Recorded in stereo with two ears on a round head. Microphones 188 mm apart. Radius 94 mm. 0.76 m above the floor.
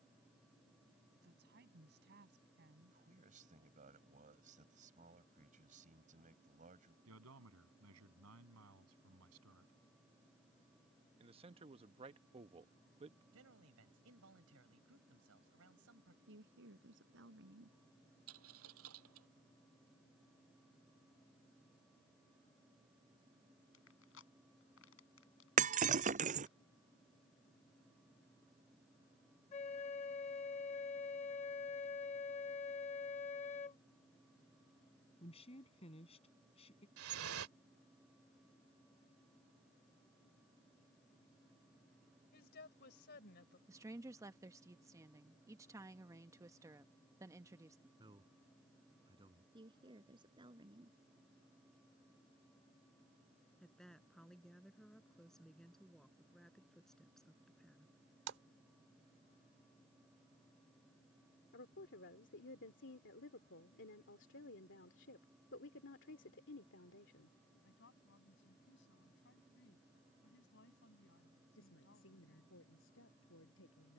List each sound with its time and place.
1.1 s a woman speaking: 55° right (ahead or behind)
2.8 s a man speaking: 40° right (ahead or behind)
7.0 s a man speaking: 85° right
11.2 s a man speaking: 30° right (ahead or behind)
13.3 s a man speaking: 75° right (ahead or behind)
16.3 s a woman speaking: 65° right (ahead or behind)
18.3 s a dropped coin: 80° right
23.7 s crushing: 70° left (ahead or behind)
25.6 s breaking glass: 40° right (ahead or behind)
29.5 s a flute: 30° left (ahead or behind)
35.2 s a woman speaking: 30° left (ahead or behind)
37.0 s dripping: 80° right
42.3 s a woman speaking: 55° left (ahead or behind)
43.7 s a woman speaking: 15° right (ahead or behind)
48.0 s a man speaking: 20° right (ahead or behind)
49.5 s a woman speaking: 25° right (ahead or behind)
53.6 s a woman speaking: centre (ahead or behind)
58.3 s a splash: 60° right (ahead or behind)
61.5 s a woman speaking: 60° left (ahead or behind)
67.6 s a woman speaking: 60° left (ahead or behind)
71.6 s a woman speaking: 70° left (ahead or behind)